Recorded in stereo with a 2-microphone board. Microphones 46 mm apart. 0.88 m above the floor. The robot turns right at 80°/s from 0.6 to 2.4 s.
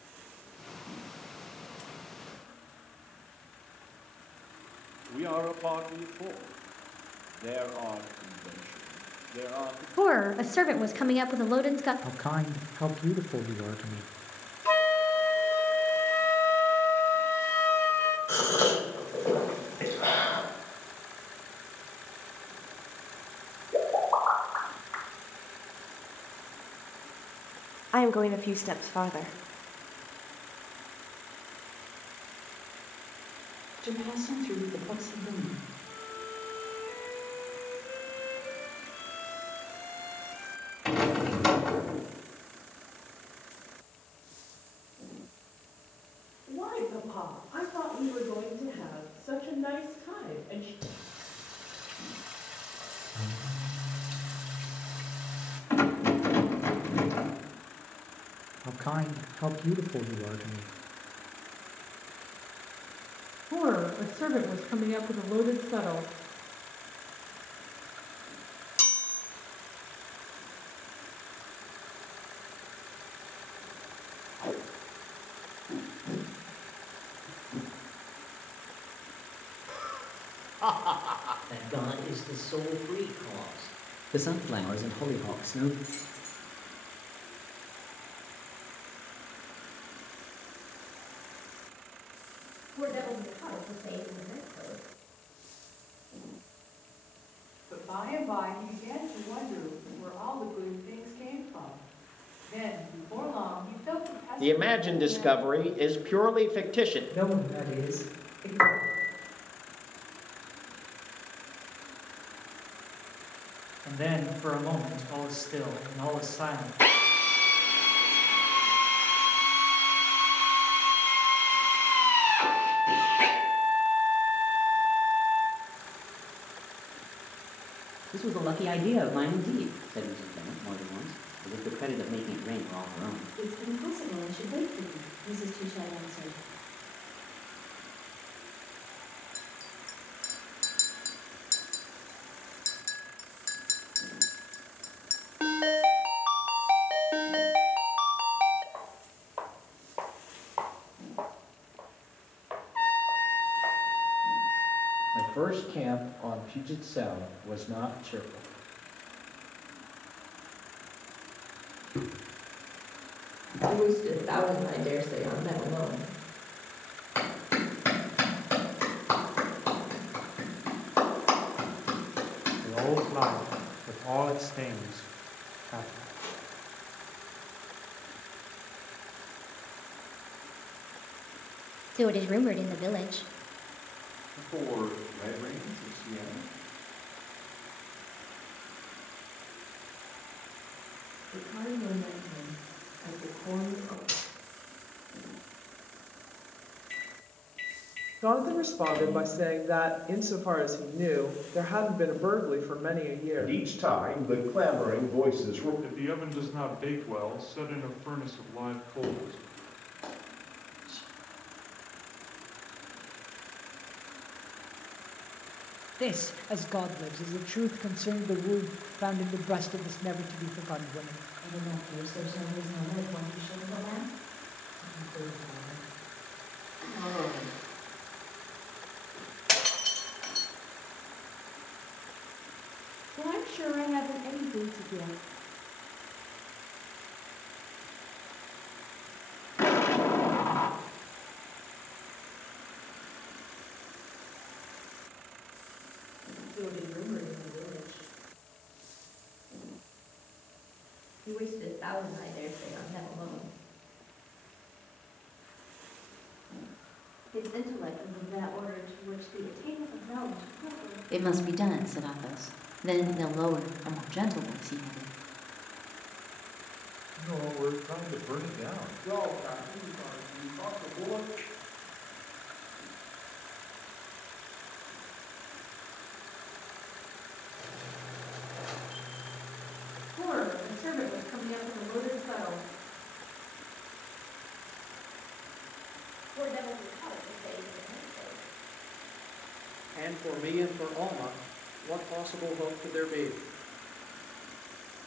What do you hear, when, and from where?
5.1 s a man speaking: 50° right (ahead or behind), 0.8 m
10.0 s a woman speaking: 5° left (ahead or behind), 0.5 m
12.0 s a man speaking: centre (ahead or behind), 0.5 m
14.7 s a flute: 65° left (ahead or behind), 0.7 m
18.3 s a gasp: 70° left (ahead or behind), 3 m
23.7 s a pop: 45° left (ahead or behind), 3.5 m
27.9 s a woman speaking: 45° left (ahead or behind), 0.6 m
33.8 s a woman speaking: 15° right (ahead or behind), 2.5 m
35.8 s a violin: 75° left (ahead or behind), 3 m
40.9 s a rattle: centre (ahead or behind), 2.5 m
46.5 s a woman speaking: 70° left (ahead or behind), 2 m
50.8 s singing: 20° right (ahead or behind), 1.8 m
55.7 s a rattle: 65° left (ahead or behind), 0.9 m
58.6 s a man speaking: 5° right (ahead or behind), 0.6 m
63.5 s a woman speaking: 20° right (ahead or behind), 0.7 m
68.8 s a chime: 80° left, 3.5 m
74.4 s tape being pulled: 75° left (ahead or behind), 1.8 m
79.7 s laughter: 20° right (ahead or behind), 0.8 m
81.5 s a man speaking: 20° left (ahead or behind), 3 m
84.1 s a man speaking: 55° left (ahead or behind), 0.9 m
85.8 s keys jangling: 65° left (ahead or behind), 3 m
92.8 s a woman speaking: 45° left (ahead or behind), 4.5 m
97.7 s a woman speaking: 40° left (ahead or behind), 3.5 m
104.4 s a man speaking: 15° right (ahead or behind), 0.8 m
107.1 s a woman speaking: 80° left, 4 m
108.6 s a piano: 5° right (ahead or behind), 2.5 m
113.8 s a man speaking: 15° left (ahead or behind), 1.6 m
116.8 s a drill: 50° left (ahead or behind), 4.5 m
122.3 s a trumpet: 30° right (ahead or behind), 0.9 m
128.1 s a man speaking: centre (ahead or behind), 0.9 m
133.4 s a woman speaking: 5° left (ahead or behind), 2.5 m
139.3 s a clink: 75° left (ahead or behind), 0.8 m
145.4 s a ringtone: 40° right (ahead or behind), 0.7 m
148.7 s footsteps: 35° right (ahead or behind), 1.5 m; by 153.8 s 20° right (ahead or behind), 1.9 m
152.8 s a trumpet: 40° left (ahead or behind), 1.1 m
155.1 s a man speaking: 25° right (ahead or behind), 1.0 m
161.9 s a thud: 60° left (ahead or behind), 2 m
163.7 s a woman speaking: 10° left (ahead or behind), 3 m
167.2 s a clap: 65° left (ahead or behind), 3 m
172.6 s a man speaking: 10° right (ahead or behind), 0.9 m
176.1 s chopping: 55° left (ahead or behind), 3 m
181.9 s a woman speaking: 25° left (ahead or behind), 0.5 m
184.4 s a man speaking: 45° left (ahead or behind), 1.7 m
191.3 s a woman speaking: 50° left (ahead or behind), 3.5 m
194.1 s a dropped coin: 25° left (ahead or behind), 3 m
196.9 s a microwave: 15° left (ahead or behind), 1.3 m
198.2 s a woman speaking: 55° right (ahead or behind), 0.9 m
203.4 s a man speaking: 40° right (ahead or behind), 1.5 m
205.8 s a man speaking: 10° right (ahead or behind), 2 m
209.0 s an explosion: 25° left (ahead or behind), 1.9 m
210.9 s whispering: 5° right (ahead or behind), 3 m
216.0 s a man speaking: 25° left (ahead or behind), 0.5 m
221.4 s a woman speaking: 40° left (ahead or behind), 3.5 m
226.8 s a cough: 30° left (ahead or behind), 2 m
229.5 s breaking glass: 5° left (ahead or behind), 2.5 m
233.2 s a woman speaking: centre (ahead or behind), 0.7 m
239.6 s an explosion: 70° left (ahead or behind), 0.7 m
246.5 s a woman speaking: 80° left, 4 m
251.2 s a woman speaking: 45° left (ahead or behind), 3 m
257.3 s a woman speaking: 75° left (ahead or behind), 2 m
261.1 s a woman speaking: 5° right (ahead or behind), 1.3 m
267.2 s a man speaking: 65° right (ahead or behind), 1.0 m
269.0 s a man speaking: 60° left (ahead or behind), 4 m
271.4 s a finger snap: 60° left (ahead or behind), 4.5 m
277.6 s a squeak: 5° right (ahead or behind), 2 m
280.2 s a woman speaking: 65° left (ahead or behind), 2.5 m
286.4 s a woman speaking: 80° left, 3.5 m
289.9 s a man speaking: 40° right (ahead or behind), 1.0 m